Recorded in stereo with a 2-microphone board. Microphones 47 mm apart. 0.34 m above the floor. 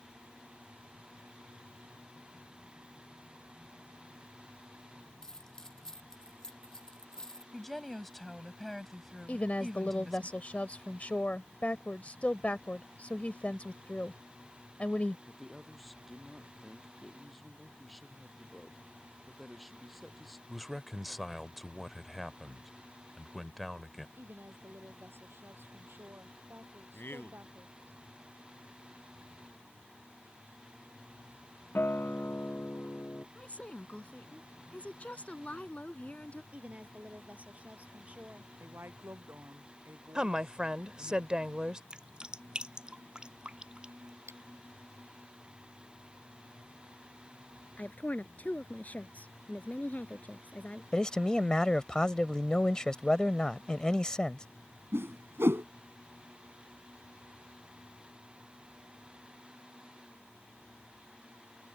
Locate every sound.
5.2 s keys jangling: 10° left (ahead or behind)
7.5 s a woman speaking: 5° left (ahead or behind)
9.3 s a woman speaking: 35° left (ahead or behind)
15.3 s a man speaking: centre (ahead or behind)
20.5 s a man speaking: centre (ahead or behind)
24.2 s a woman speaking: 60° right (ahead or behind)
26.9 s a man speaking: 55° left (ahead or behind)
31.8 s a guitar: 50° left (ahead or behind)
33.4 s a woman speaking: 35° left (ahead or behind)
36.5 s a woman speaking: 30° right (ahead or behind)
38.6 s a woman speaking: 60° right (ahead or behind)
40.1 s a woman speaking: 20° right (ahead or behind)
41.9 s dripping: 20° right (ahead or behind)
44.3 s cutlery clinking: 80° right
47.8 s a woman speaking: 35° left (ahead or behind)
50.9 s a man speaking: 15° left (ahead or behind)
54.9 s a whoosh: 65° right (ahead or behind)